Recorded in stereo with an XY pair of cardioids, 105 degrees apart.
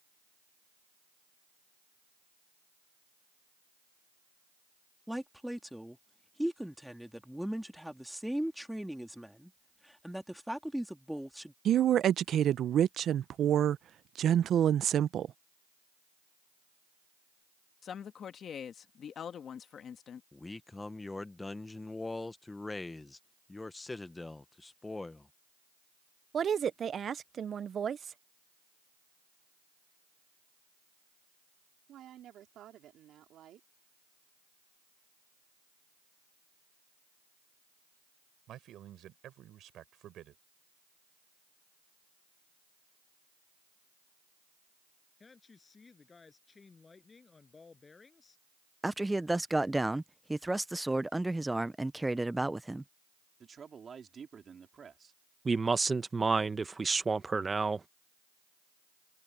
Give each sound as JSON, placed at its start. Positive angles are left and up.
{"t": 5.1, "sound": "a woman speaking", "azimuth_deg": 0}
{"t": 11.7, "sound": "a woman speaking", "azimuth_deg": -60}
{"t": 17.8, "sound": "a woman speaking", "azimuth_deg": 55}
{"t": 20.3, "sound": "a man speaking", "azimuth_deg": 20}
{"t": 26.3, "sound": "a woman speaking", "azimuth_deg": -45}
{"t": 31.9, "sound": "a woman speaking", "azimuth_deg": -70}
{"t": 38.5, "sound": "a man speaking", "azimuth_deg": -70}
{"t": 45.2, "sound": "a woman speaking", "azimuth_deg": 30}
{"t": 48.8, "sound": "a man speaking", "azimuth_deg": -10}
{"t": 53.4, "sound": "a man speaking", "azimuth_deg": -40}
{"t": 55.5, "sound": "a man speaking", "azimuth_deg": -25}